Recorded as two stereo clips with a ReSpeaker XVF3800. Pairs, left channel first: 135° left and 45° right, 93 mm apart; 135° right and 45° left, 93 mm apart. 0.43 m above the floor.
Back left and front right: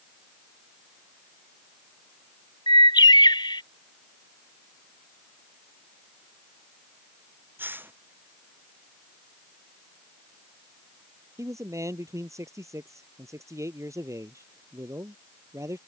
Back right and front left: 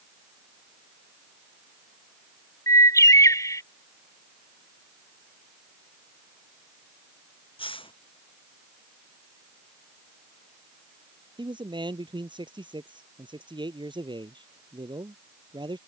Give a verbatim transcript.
He was a man between sixty-six and sixty-eight years of age, little, rather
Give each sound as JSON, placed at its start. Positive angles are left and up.
{"t": 2.7, "sound": "a bird", "azimuth_deg": 170}
{"t": 7.6, "sound": "a hiss", "azimuth_deg": -115}
{"t": 11.4, "sound": "a man speaking", "azimuth_deg": 10}